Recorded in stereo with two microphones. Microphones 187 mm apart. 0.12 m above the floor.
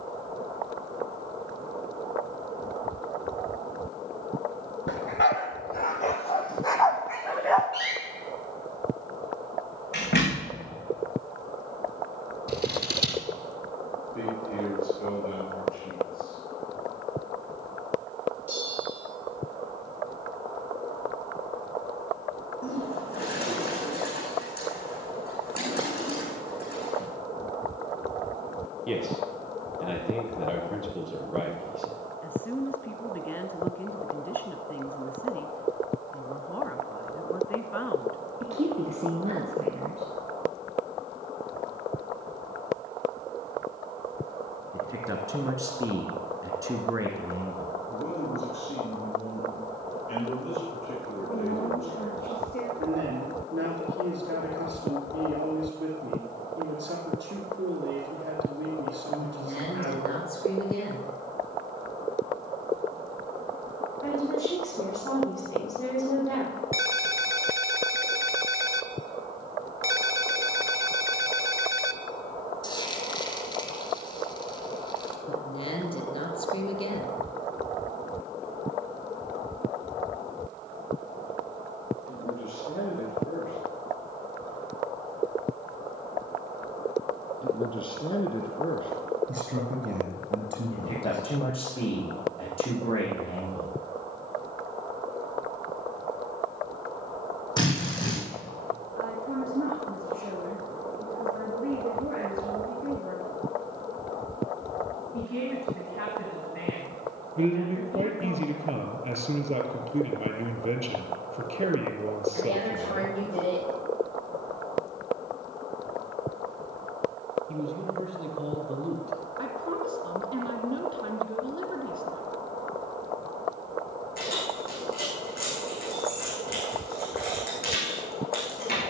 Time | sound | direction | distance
4.9 | a dog barking | 75° left (ahead or behind) | 1.4 m
7.7 | a door slam | 60° left (ahead or behind) | 6 m
12.5 | scissors | 60° right (ahead or behind) | 1.8 m
14.2 | a man speaking | 50° left (ahead or behind) | 7 m
18.5 | a bell | 10° right (ahead or behind) | 5 m
22.6 | a bird | 55° left (ahead or behind) | 9.5 m
28.9 | a man speaking | centre (ahead or behind) | 2.5 m
32.2 | a woman speaking | 10° left (ahead or behind) | 1.1 m
38.4 | a woman speaking | 35° right (ahead or behind) | 1.6 m
44.7 | a man speaking | 15° right (ahead or behind) | 1.8 m
47.9 | a man speaking | 35° left (ahead or behind) | 7.5 m
51.3 | a woman speaking | 60° left (ahead or behind) | 2.5 m
52.8 | a man speaking | 75° right (ahead or behind) | 4 m
59.2 | a woman speaking | 55° left (ahead or behind) | 5.5 m
64.0 | a woman speaking | 20° left (ahead or behind) | 6 m
66.7 | a ringtone | 15° right (ahead or behind) | 0.7 m
72.6 | frying | 25° left (ahead or behind) | 1.8 m
75.3 | a woman speaking | 30° left (ahead or behind) | 2.5 m
82.1 | a man speaking | 55° left (ahead or behind) | 7.5 m
87.4 | a man speaking | 30° left (ahead or behind) | 1.5 m
89.3 | a man speaking | 75° right (ahead or behind) | 5.5 m
90.7 | a man speaking | 30° left (ahead or behind) | 6 m
97.6 | a drill | 25° left (ahead or behind) | 5 m
99.0 | a woman speaking | 45° right (ahead or behind) | 4 m
105.1 | a woman speaking | 60° left (ahead or behind) | 8.5 m
107.4 | a man speaking | 35° right (ahead or behind) | 2.5 m
112.3 | a woman speaking | 30° left (ahead or behind) | 7.5 m
117.5 | a man speaking | 35° right (ahead or behind) | 2.5 m
119.4 | a woman speaking | 25° right (ahead or behind) | 1.6 m
124.2 | keys jangling | 55° left (ahead or behind) | 5.5 m